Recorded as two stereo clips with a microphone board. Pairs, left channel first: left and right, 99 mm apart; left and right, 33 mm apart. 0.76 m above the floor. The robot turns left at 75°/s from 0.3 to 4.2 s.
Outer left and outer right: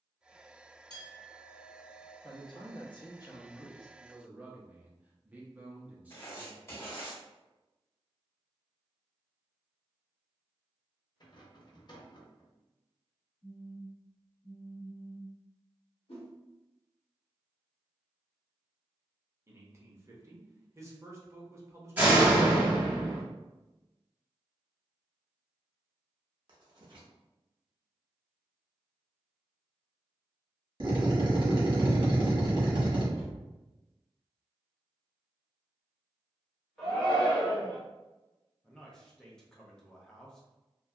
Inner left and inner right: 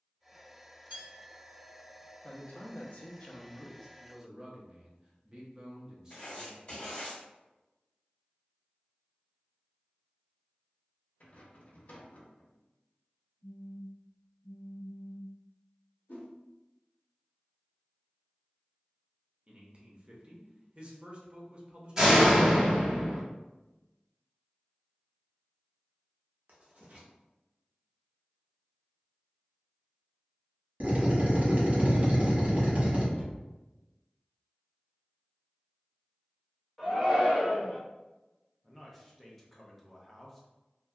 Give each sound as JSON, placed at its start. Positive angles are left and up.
{"t": 0.9, "sound": "a clink", "azimuth_deg": -65, "distance_m": 1.3}
{"t": 2.2, "sound": "a man speaking", "azimuth_deg": 125, "distance_m": 0.7}
{"t": 4.0, "sound": "a man speaking", "side_deg": -10, "distance_m": 0.6}
{"t": 6.1, "sound": "writing", "side_deg": 30, "distance_m": 1.3}
{"t": 11.2, "sound": "a rattle", "side_deg": 45, "distance_m": 0.5}
{"t": 13.4, "sound": "a phone buzzing", "side_deg": 50, "distance_m": 1.2}
{"t": 16.1, "sound": "a whoosh", "side_deg": 70, "distance_m": 0.8}
{"t": 19.5, "sound": "a man speaking", "side_deg": -30, "distance_m": 0.6}
{"t": 22.0, "sound": "a door slam", "side_deg": -20, "distance_m": 1.3}
{"t": 26.5, "sound": "writing", "side_deg": -50, "distance_m": 0.7}
{"t": 30.8, "sound": "a drill", "side_deg": -45, "distance_m": 1.1}
{"t": 33.1, "sound": "a cupboard door", "side_deg": 50, "distance_m": 1.2}
{"t": 36.8, "sound": "a shout", "side_deg": 5, "distance_m": 1.2}
{"t": 38.6, "sound": "a man speaking", "side_deg": 5, "distance_m": 0.6}